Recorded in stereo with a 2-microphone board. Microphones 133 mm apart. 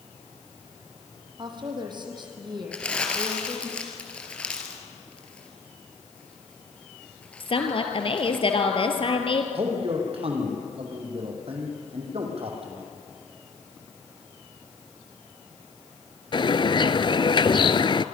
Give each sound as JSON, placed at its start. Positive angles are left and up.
{"t": 1.4, "sound": "a woman speaking", "side_deg": -40, "distance_m": 4.0}
{"t": 2.7, "sound": "crumpling", "side_deg": 10, "distance_m": 3.0}
{"t": 7.4, "sound": "a woman speaking", "side_deg": 45, "distance_m": 3.0}
{"t": 9.6, "sound": "a man speaking", "side_deg": -50, "distance_m": 5.0}
{"t": 16.3, "sound": "a bird", "side_deg": 40, "distance_m": 0.6}